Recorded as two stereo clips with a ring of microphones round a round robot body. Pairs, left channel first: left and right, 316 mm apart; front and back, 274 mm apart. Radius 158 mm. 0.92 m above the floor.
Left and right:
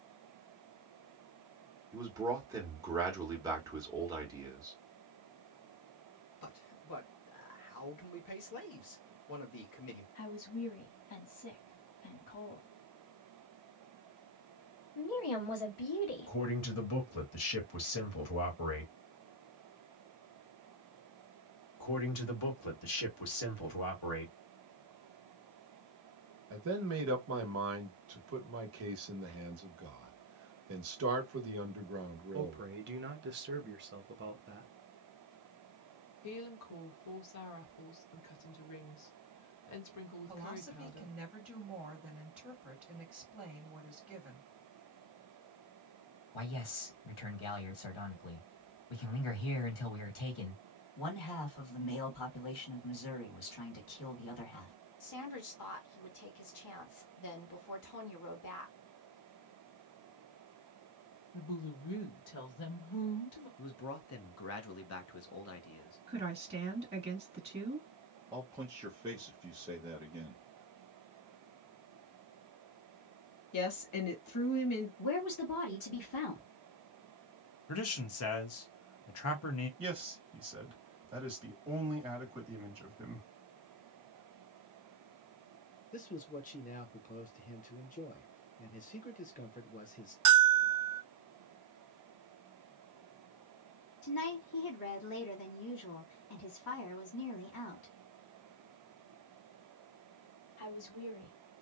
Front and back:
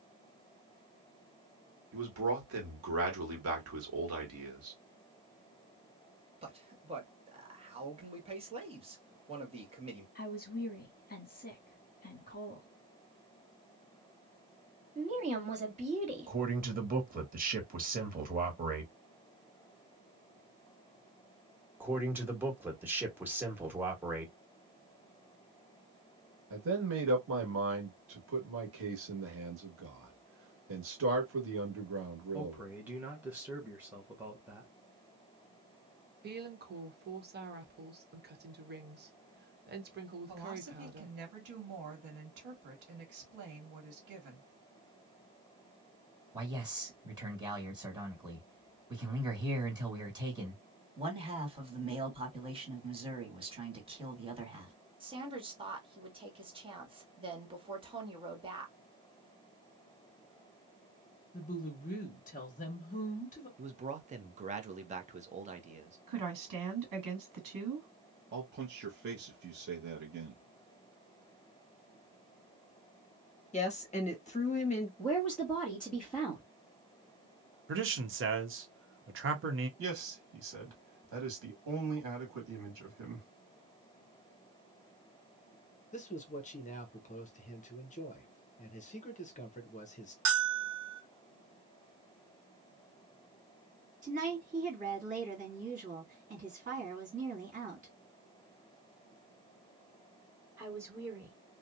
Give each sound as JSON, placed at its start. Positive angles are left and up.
{"t": 1.9, "sound": "a man speaking", "azimuth_deg": -165, "distance_m": 1.3}
{"t": 6.4, "sound": "a man speaking", "azimuth_deg": 110, "distance_m": 1.3}
{"t": 10.2, "sound": "a woman speaking", "azimuth_deg": 55, "distance_m": 1.6}
{"t": 14.9, "sound": "a woman speaking", "azimuth_deg": 115, "distance_m": 1.4}
{"t": 16.3, "sound": "a man speaking", "azimuth_deg": 125, "distance_m": 1.4}
{"t": 21.8, "sound": "a man speaking", "azimuth_deg": 95, "distance_m": 1.4}
{"t": 26.5, "sound": "a man speaking", "azimuth_deg": -135, "distance_m": 1.0}
{"t": 32.3, "sound": "a man speaking", "azimuth_deg": -100, "distance_m": 0.8}
{"t": 36.2, "sound": "a woman speaking", "azimuth_deg": 125, "distance_m": 1.1}
{"t": 40.3, "sound": "a woman speaking", "azimuth_deg": -175, "distance_m": 1.2}
{"t": 46.3, "sound": "a man speaking", "azimuth_deg": 105, "distance_m": 1.7}
{"t": 51.0, "sound": "a man speaking", "azimuth_deg": 110, "distance_m": 1.6}
{"t": 55.0, "sound": "a woman speaking", "azimuth_deg": 110, "distance_m": 1.4}
{"t": 61.3, "sound": "a woman speaking", "azimuth_deg": 60, "distance_m": 1.1}
{"t": 63.6, "sound": "a man speaking", "azimuth_deg": 120, "distance_m": 0.7}
{"t": 66.1, "sound": "a woman speaking", "azimuth_deg": -160, "distance_m": 1.5}
{"t": 68.3, "sound": "a man speaking", "azimuth_deg": -160, "distance_m": 0.7}
{"t": 73.5, "sound": "a woman speaking", "azimuth_deg": 65, "distance_m": 1.5}
{"t": 75.0, "sound": "a woman speaking", "azimuth_deg": 85, "distance_m": 1.2}
{"t": 77.7, "sound": "a man speaking", "azimuth_deg": 135, "distance_m": 0.9}
{"t": 79.8, "sound": "a man speaking", "azimuth_deg": -165, "distance_m": 1.5}
{"t": 85.9, "sound": "a man speaking", "azimuth_deg": 40, "distance_m": 0.8}
{"t": 90.2, "sound": "a bell", "azimuth_deg": -135, "distance_m": 0.7}
{"t": 94.0, "sound": "a woman speaking", "azimuth_deg": 120, "distance_m": 1.5}
{"t": 100.6, "sound": "a woman speaking", "azimuth_deg": 100, "distance_m": 1.4}